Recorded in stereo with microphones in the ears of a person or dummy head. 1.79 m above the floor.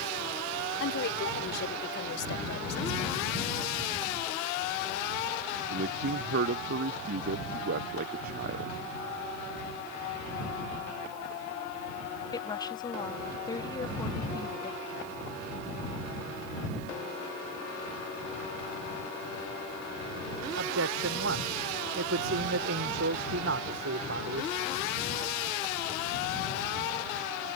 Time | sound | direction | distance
0.8 | a woman speaking | 75° left (ahead or behind) | ?
5.7 | a man speaking | 50° right (ahead or behind) | ?
12.3 | a woman speaking | 25° left (ahead or behind) | ?
20.5 | a man speaking | 75° right (ahead or behind) | ?